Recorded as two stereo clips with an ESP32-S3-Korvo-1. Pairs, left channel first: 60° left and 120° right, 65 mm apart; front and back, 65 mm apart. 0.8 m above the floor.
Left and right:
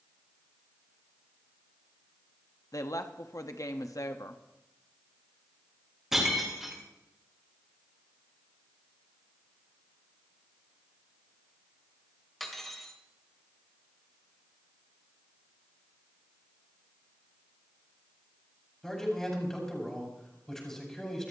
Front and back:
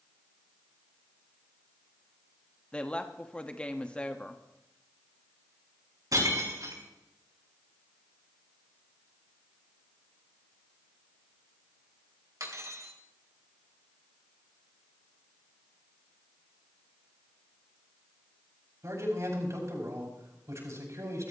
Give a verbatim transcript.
They left before the game was over. Sergeant Manton took the role, which was securely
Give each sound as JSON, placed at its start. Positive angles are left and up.
{"t": 2.7, "sound": "a woman speaking", "azimuth_deg": 70, "distance_m": 1.1}
{"t": 6.1, "sound": "breaking glass", "azimuth_deg": 155, "distance_m": 5.5}
{"t": 12.4, "sound": "cutlery clinking", "azimuth_deg": 150, "distance_m": 2.5}
{"t": 18.8, "sound": "a man speaking", "azimuth_deg": 145, "distance_m": 5.5}